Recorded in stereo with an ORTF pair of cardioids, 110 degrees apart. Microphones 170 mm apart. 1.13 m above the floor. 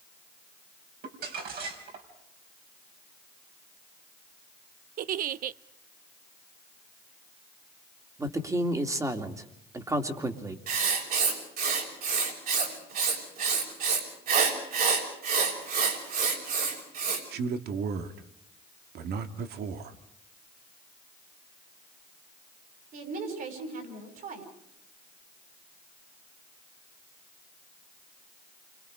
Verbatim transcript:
But the king is silent, and consequently... Shoot at the word, but not before. The administration had little choice.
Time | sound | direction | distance
1.0 | crumpling | 65° right | 5.5 m
5.0 | a giggle | 55° right | 0.7 m
8.2 | a woman speaking | 20° right | 2.5 m
10.7 | writing | 60° right | 6.5 m
17.3 | a man speaking | 70° right | 1.9 m
22.9 | a woman speaking | 60° right | 6.5 m